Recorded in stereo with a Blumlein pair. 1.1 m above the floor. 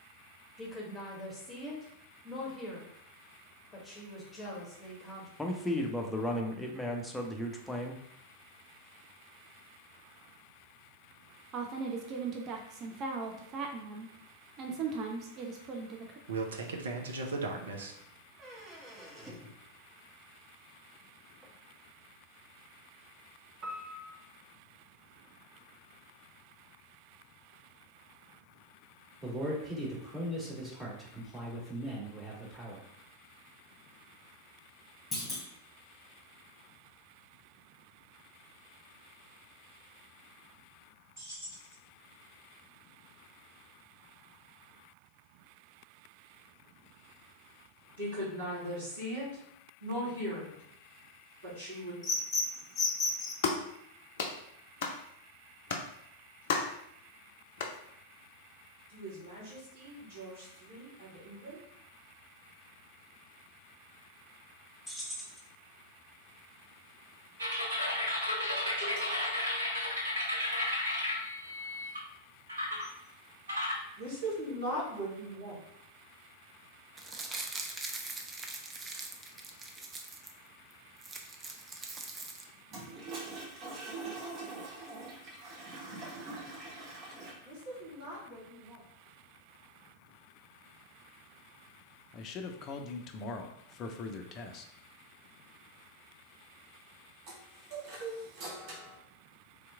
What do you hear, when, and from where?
0.6 s a woman speaking: 15° left, 1.1 m
5.4 s a man speaking: 5° left, 0.6 m
11.5 s a woman speaking: 30° right, 0.6 m
16.3 s a man speaking: 65° right, 0.6 m
18.4 s a squeak: 20° right, 1.0 m
23.6 s a piano: 35° right, 0.7 m
29.2 s a man speaking: 15° right, 1.7 m
35.1 s a clunk: 20° left, 1.3 m
41.2 s keys jangling: 55° right, 1.9 m
48.0 s a woman speaking: 65° right, 2.5 m
52.0 s a bird: 20° left, 0.7 m
53.4 s a clap: 55° left, 0.5 m
58.9 s a woman speaking: 55° right, 2 m
64.9 s keys jangling: straight ahead, 1.1 m
67.4 s typing on a keyboard: 70° right, 2 m
74.0 s a woman speaking: 55° right, 2 m
77.0 s crumpling: 15° right, 0.5 m
82.7 s a toilet flushing: 35° right, 1.1 m
87.4 s a woman speaking: 50° right, 2 m
92.1 s a man speaking: 35° left, 0.5 m
97.3 s a chime: 40° right, 1.2 m